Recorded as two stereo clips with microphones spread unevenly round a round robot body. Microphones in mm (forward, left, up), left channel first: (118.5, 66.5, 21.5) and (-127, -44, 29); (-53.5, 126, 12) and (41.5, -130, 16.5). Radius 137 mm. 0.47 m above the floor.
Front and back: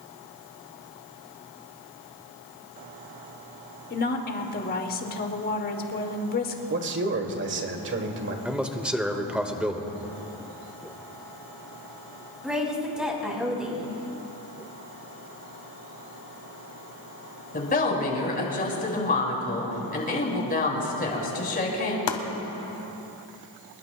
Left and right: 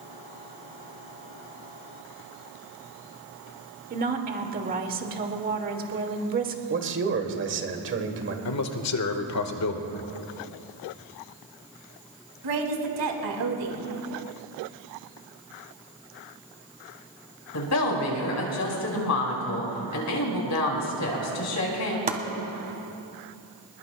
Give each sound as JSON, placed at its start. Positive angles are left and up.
{"t": 3.9, "sound": "a woman speaking", "azimuth_deg": -20, "distance_m": 1.6}
{"t": 6.7, "sound": "a man speaking", "azimuth_deg": -110, "distance_m": 1.9}
{"t": 8.4, "sound": "a man speaking", "azimuth_deg": 115, "distance_m": 1.4}
{"t": 12.4, "sound": "a woman speaking", "azimuth_deg": -70, "distance_m": 3.5}
{"t": 17.5, "sound": "a woman speaking", "azimuth_deg": 80, "distance_m": 4.0}
{"t": 22.1, "sound": "chopping", "azimuth_deg": -5, "distance_m": 1.5}